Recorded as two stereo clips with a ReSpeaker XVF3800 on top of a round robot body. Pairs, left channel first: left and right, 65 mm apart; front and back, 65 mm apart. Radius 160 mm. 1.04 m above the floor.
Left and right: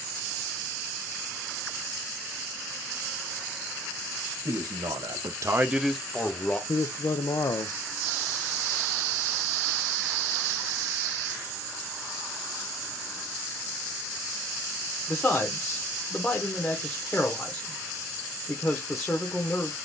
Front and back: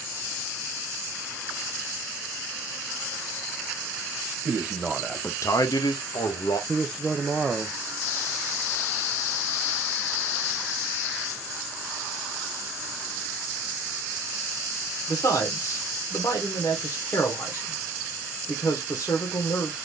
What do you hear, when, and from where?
4.5 s a man speaking: 115° right, 1.0 m; by 6.6 s 15° left, 1.2 m
6.7 s a man speaking: 95° left, 0.5 m
15.1 s a man speaking: 25° left, 1.3 m